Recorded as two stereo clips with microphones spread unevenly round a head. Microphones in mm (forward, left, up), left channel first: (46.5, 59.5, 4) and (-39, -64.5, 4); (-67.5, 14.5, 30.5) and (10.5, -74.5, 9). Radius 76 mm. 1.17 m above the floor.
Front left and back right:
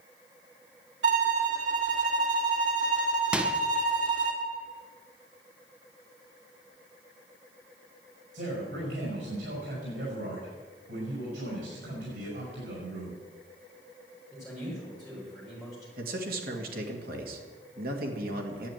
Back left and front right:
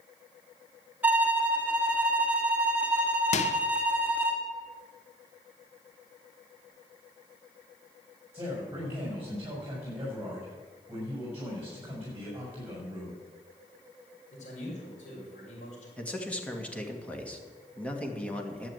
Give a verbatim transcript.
Sarah, bring candles and tell Captain Everard when he will join us to come to the Octagon room. It's unusual, too, for emotion. Had such a skirmish taken place, nothing beyond an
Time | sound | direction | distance
1.0 | a violin | 125° right | 2 m
3.3 | a microwave | 150° left | 0.6 m
8.3 | a man speaking | 120° right | 6.5 m
14.3 | a man speaking | 145° left | 6 m
16.0 | a man speaking | 150° right | 2.5 m